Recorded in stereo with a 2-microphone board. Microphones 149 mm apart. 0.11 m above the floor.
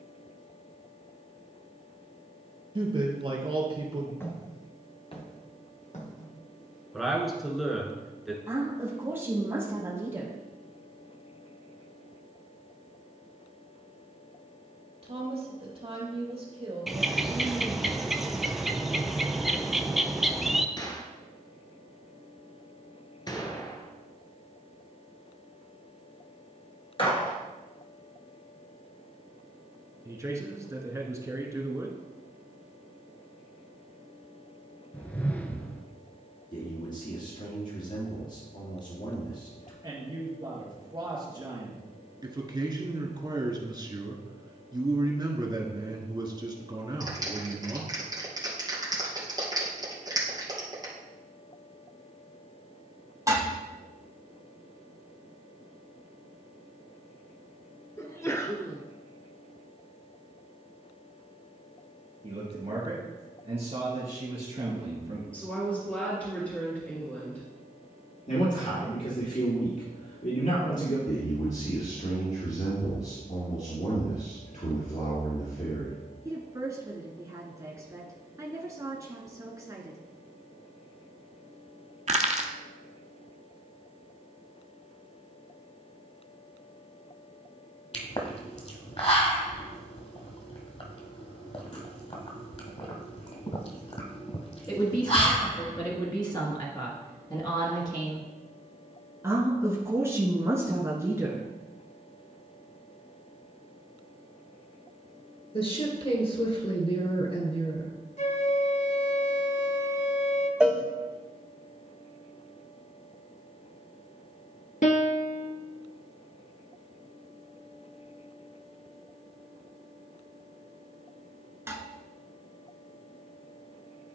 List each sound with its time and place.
2.8 s a man speaking: 35° right (ahead or behind), 1.9 m
4.2 s footsteps: 15° left (ahead or behind), 1.5 m; by 6.8 s 65° left (ahead or behind), 2.5 m
6.9 s a man speaking: centre (ahead or behind), 1.4 m
8.5 s a woman speaking: 15° right (ahead or behind), 2.5 m
15.0 s a woman speaking: 40° right (ahead or behind), 3 m
16.9 s a bird: centre (ahead or behind), 0.5 m
20.8 s a gunshot: 30° left (ahead or behind), 0.8 m
27.0 s a gunshot: 40° left (ahead or behind), 1.7 m
30.1 s a man speaking: 20° right (ahead or behind), 1.1 m
34.9 s a whoosh: 10° left (ahead or behind), 0.6 m
36.5 s a man speaking: 60° left (ahead or behind), 3 m
39.8 s a man speaking: 30° right (ahead or behind), 2.5 m
42.2 s a man speaking: 30° right (ahead or behind), 1.2 m
47.0 s a clap: 25° right (ahead or behind), 2 m
53.3 s dishes clattering: 20° right (ahead or behind), 2.5 m
58.0 s a sneeze: 20° left (ahead or behind), 1.2 m
62.2 s a man speaking: 40° right (ahead or behind), 2 m
65.3 s a woman speaking: 10° left (ahead or behind), 2.5 m
68.3 s a man speaking: 60° left (ahead or behind), 3 m
71.1 s a man speaking: 55° left (ahead or behind), 2.5 m
76.2 s a woman speaking: 20° right (ahead or behind), 1.1 m
82.1 s crushing: 55° right (ahead or behind), 0.7 m
87.9 s a pop: 40° left (ahead or behind), 1.3 m
94.7 s a woman speaking: 25° left (ahead or behind), 1.9 m
99.2 s a woman speaking: 20° right (ahead or behind), 1.2 m
105.5 s a woman speaking: 40° left (ahead or behind), 1.7 m
108.2 s a flute: 50° left (ahead or behind), 0.6 m
110.6 s a cowbell: 5° right (ahead or behind), 1.2 m
114.8 s a piano: 60° left (ahead or behind), 1.0 m
121.7 s dishes clattering: 15° right (ahead or behind), 0.8 m